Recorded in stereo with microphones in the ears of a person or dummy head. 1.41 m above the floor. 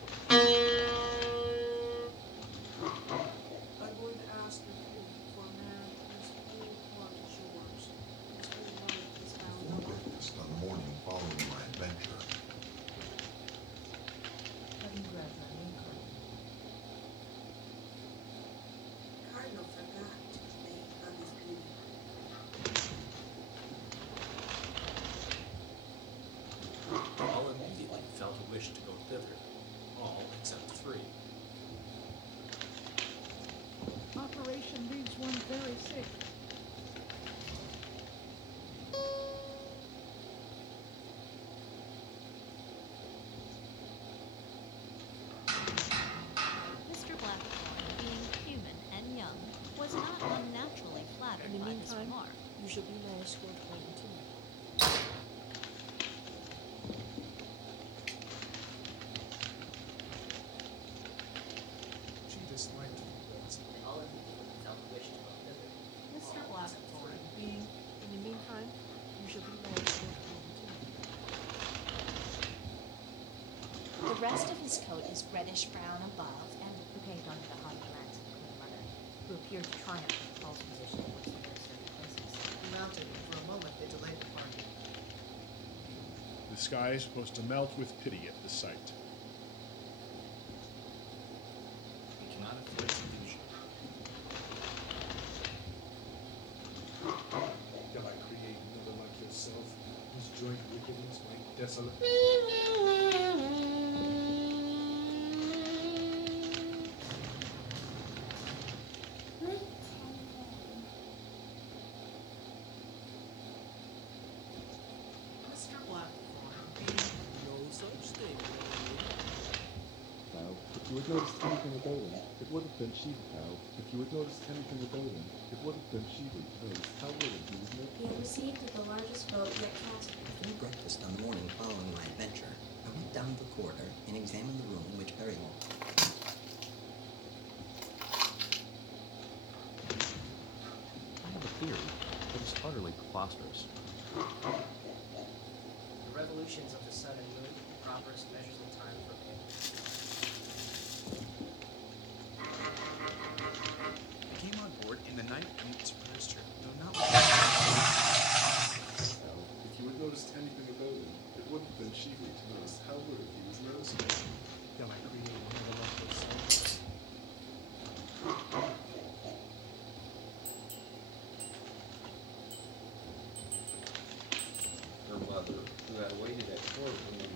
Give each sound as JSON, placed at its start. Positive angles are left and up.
{"t": 0.3, "sound": "a piano", "side_deg": -5, "distance_m": 1.3}
{"t": 3.8, "sound": "a woman speaking", "side_deg": -55, "distance_m": 3.5}
{"t": 9.4, "sound": "a man speaking", "side_deg": -25, "distance_m": 3.0}
{"t": 11.4, "sound": "hammering", "side_deg": -75, "distance_m": 4.0}
{"t": 14.8, "sound": "a woman speaking", "side_deg": 25, "distance_m": 1.4}
{"t": 19.1, "sound": "a woman speaking", "side_deg": -50, "distance_m": 3.5}
{"t": 27.2, "sound": "a man speaking", "side_deg": -90, "distance_m": 2.0}
{"t": 34.2, "sound": "a woman speaking", "side_deg": 15, "distance_m": 0.6}
{"t": 37.1, "sound": "a cupboard door", "side_deg": -50, "distance_m": 2.5}
{"t": 38.9, "sound": "a guitar", "side_deg": 30, "distance_m": 1.0}
{"t": 45.5, "sound": "hammering", "side_deg": -30, "distance_m": 2.0}
{"t": 46.9, "sound": "a woman speaking", "side_deg": 45, "distance_m": 0.6}
{"t": 51.4, "sound": "a woman speaking", "side_deg": -35, "distance_m": 0.7}
{"t": 54.8, "sound": "a gunshot", "side_deg": -20, "distance_m": 0.9}
{"t": 58.1, "sound": "dripping", "side_deg": 0, "distance_m": 0.8}
{"t": 62.3, "sound": "a man speaking", "side_deg": -75, "distance_m": 2.0}
{"t": 63.7, "sound": "a man speaking", "side_deg": -35, "distance_m": 4.0}
{"t": 66.1, "sound": "a woman speaking", "side_deg": 20, "distance_m": 1.5}
{"t": 68.0, "sound": "a woman speaking", "side_deg": -10, "distance_m": 0.6}
{"t": 74.1, "sound": "a woman speaking", "side_deg": -50, "distance_m": 1.7}
{"t": 76.9, "sound": "a woman speaking", "side_deg": 15, "distance_m": 1.1}
{"t": 82.6, "sound": "a man speaking", "side_deg": -75, "distance_m": 1.7}
{"t": 86.5, "sound": "a man speaking", "side_deg": 40, "distance_m": 0.5}
{"t": 92.2, "sound": "a man speaking", "side_deg": -85, "distance_m": 1.5}
{"t": 97.9, "sound": "a man speaking", "side_deg": 45, "distance_m": 1.6}
{"t": 102.0, "sound": "singing", "side_deg": -70, "distance_m": 1.7}
{"t": 107.0, "sound": "an explosion", "side_deg": -15, "distance_m": 1.2}
{"t": 109.4, "sound": "a child speaking", "side_deg": 15, "distance_m": 0.7}
{"t": 115.5, "sound": "a woman speaking", "side_deg": -55, "distance_m": 1.8}
{"t": 117.3, "sound": "a woman speaking", "side_deg": -60, "distance_m": 0.6}
{"t": 120.3, "sound": "a man speaking", "side_deg": 15, "distance_m": 0.6}
{"t": 123.3, "sound": "a man speaking", "side_deg": -15, "distance_m": 0.7}
{"t": 128.0, "sound": "a woman speaking", "side_deg": -80, "distance_m": 2.5}
{"t": 130.3, "sound": "a man speaking", "side_deg": -55, "distance_m": 1.7}
{"t": 135.6, "sound": "a bell", "side_deg": -10, "distance_m": 2.0}
{"t": 141.2, "sound": "a man speaking", "side_deg": 15, "distance_m": 0.5}
{"t": 146.1, "sound": "a man speaking", "side_deg": -65, "distance_m": 4.0}
{"t": 149.5, "sound": "crumpling", "side_deg": 80, "distance_m": 1.6}
{"t": 152.4, "sound": "a violin", "side_deg": -75, "distance_m": 3.5}
{"t": 154.3, "sound": "a man speaking", "side_deg": 85, "distance_m": 0.8}
{"t": 156.9, "sound": "a toilet flushing", "side_deg": -5, "distance_m": 0.7}
{"t": 159.2, "sound": "a man speaking", "side_deg": -50, "distance_m": 2.5}
{"t": 164.8, "sound": "a man speaking", "side_deg": 85, "distance_m": 0.8}
{"t": 166.5, "sound": "breaking glass", "side_deg": -20, "distance_m": 1.2}
{"t": 170.4, "sound": "a bell", "side_deg": -45, "distance_m": 3.5}
{"t": 175.1, "sound": "a man speaking", "side_deg": -50, "distance_m": 2.0}